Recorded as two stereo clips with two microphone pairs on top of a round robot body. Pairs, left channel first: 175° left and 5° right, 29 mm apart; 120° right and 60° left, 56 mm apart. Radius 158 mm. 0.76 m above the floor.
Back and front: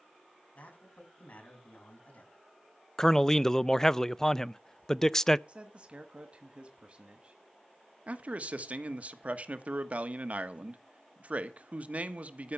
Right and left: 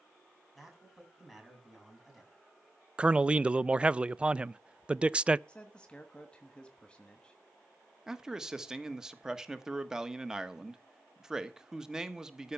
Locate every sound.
0.6 s a man speaking: 145° left, 6 m
3.0 s a man speaking: 110° left, 0.5 m
5.5 s a man speaking: 55° right, 1.4 m
8.1 s a man speaking: 20° right, 1.5 m